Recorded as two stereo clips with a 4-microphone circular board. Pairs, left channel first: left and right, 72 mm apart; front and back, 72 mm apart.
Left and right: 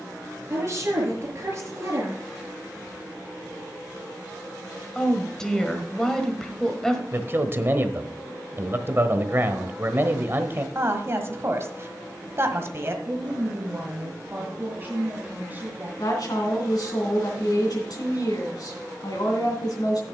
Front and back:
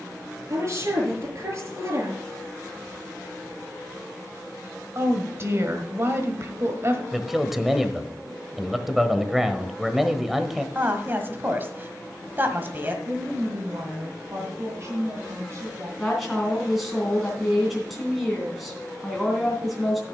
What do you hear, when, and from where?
0.5 s a woman speaking: 140° right, 6 m
5.0 s a woman speaking: 165° left, 1.6 m
7.1 s a man speaking: 95° right, 1.1 m
10.8 s a woman speaking: 130° right, 1.6 m
13.1 s a woman speaking: 150° right, 2 m
16.0 s a woman speaking: 90° left, 3 m